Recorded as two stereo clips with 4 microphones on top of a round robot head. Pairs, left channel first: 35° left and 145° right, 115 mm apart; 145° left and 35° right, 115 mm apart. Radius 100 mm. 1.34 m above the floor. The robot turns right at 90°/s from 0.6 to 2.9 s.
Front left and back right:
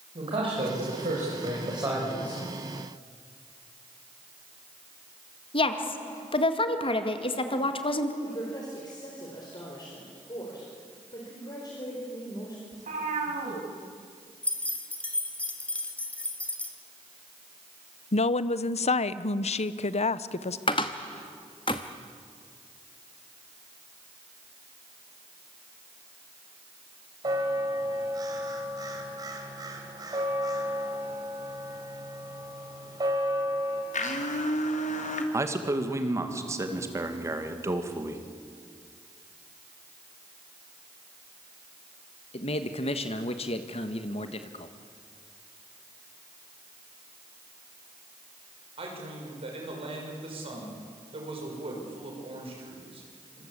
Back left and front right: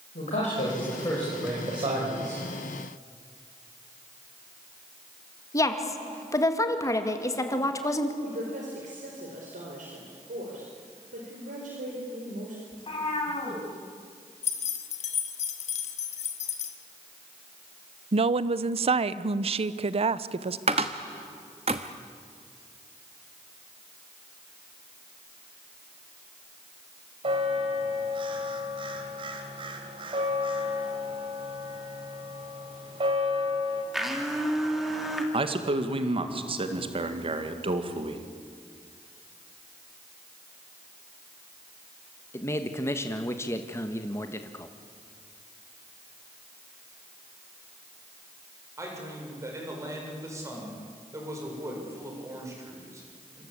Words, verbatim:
Lukashka was the first to break the silence. Yes, but the funny part of it is that the watch wasn't... Professed excessive astonishment, of course, but congratulated me most... No one was in sight whom she could ask if a... I suppose we must, said Miss Berengaria dolefully. It made the commission on which he had come even more difficult. I dreamed that in the land of the sun there was a wood full of orange trees, and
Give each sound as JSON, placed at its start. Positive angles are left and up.
{"t": 0.1, "sound": "a man speaking", "azimuth_deg": 170, "distance_m": 5.5}
{"t": 5.5, "sound": "a woman speaking", "azimuth_deg": 80, "distance_m": 2.0}
{"t": 8.2, "sound": "a woman speaking", "azimuth_deg": -25, "distance_m": 4.5}
{"t": 12.7, "sound": "a cat meowing", "azimuth_deg": -170, "distance_m": 5.5}
{"t": 14.4, "sound": "keys jangling", "azimuth_deg": 115, "distance_m": 2.0}
{"t": 18.1, "sound": "a woman speaking", "azimuth_deg": 5, "distance_m": 0.8}
{"t": 20.7, "sound": "a cupboard door", "azimuth_deg": -5, "distance_m": 0.8}
{"t": 27.2, "sound": "a bell", "azimuth_deg": -85, "distance_m": 2.5}
{"t": 33.9, "sound": "a blender", "azimuth_deg": 55, "distance_m": 3.0}
{"t": 35.3, "sound": "a man speaking", "azimuth_deg": -80, "distance_m": 1.9}
{"t": 42.3, "sound": "a man speaking", "azimuth_deg": 75, "distance_m": 1.3}
{"t": 48.8, "sound": "a man speaking", "azimuth_deg": -100, "distance_m": 7.0}